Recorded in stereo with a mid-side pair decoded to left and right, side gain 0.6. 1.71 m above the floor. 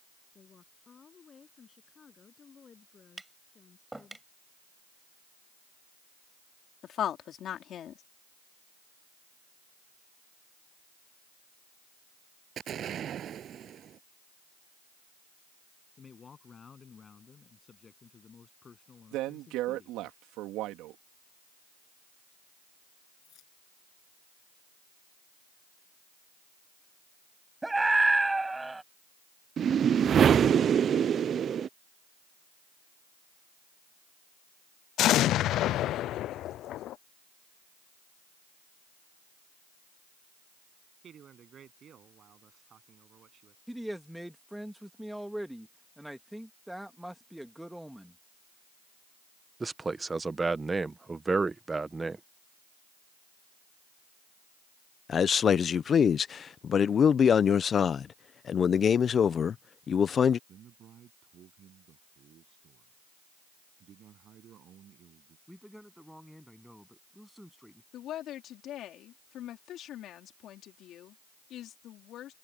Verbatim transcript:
They walked all the way from Chicago to Lloydsboro, Jones told. The fault was not his. They may walk round and round them and subject them to the most personal... Then Garrett left for White Oak. Kitty learned a great deal while thus talking over what she was... Kitty has made friends with me already, and I think that must be a good omen. This place has a bad name, a very bad name. As slight as you please, but it will be on your side, and when the game is over, you will find... Then the bride told him the whole story, and did not hide her own ill. We've begun at the wrong end, I know, but we'll soon straighten. The weather today, from a fisherman's point of view, is the worst.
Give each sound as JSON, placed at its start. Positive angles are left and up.
{"t": 0.3, "sound": "a woman speaking", "azimuth_deg": 30}
{"t": 3.2, "sound": "tapping", "azimuth_deg": -10}
{"t": 6.8, "sound": "a woman speaking", "azimuth_deg": 50}
{"t": 12.6, "sound": "an explosion", "azimuth_deg": -45}
{"t": 16.0, "sound": "a man speaking", "azimuth_deg": 30}
{"t": 19.1, "sound": "a man speaking", "azimuth_deg": -70}
{"t": 23.2, "sound": "keys jangling", "azimuth_deg": 50}
{"t": 27.6, "sound": "a scream", "azimuth_deg": -10}
{"t": 29.6, "sound": "a whoosh", "azimuth_deg": -40}
{"t": 35.0, "sound": "an explosion", "azimuth_deg": 55}
{"t": 41.0, "sound": "a man speaking", "azimuth_deg": -40}
{"t": 43.7, "sound": "a man speaking", "azimuth_deg": -5}
{"t": 49.6, "sound": "a man speaking", "azimuth_deg": -20}
{"t": 55.1, "sound": "a man speaking", "azimuth_deg": 35}
{"t": 60.5, "sound": "a man speaking", "azimuth_deg": -50}
{"t": 65.5, "sound": "a man speaking", "azimuth_deg": 0}
{"t": 67.9, "sound": "a woman speaking", "azimuth_deg": 55}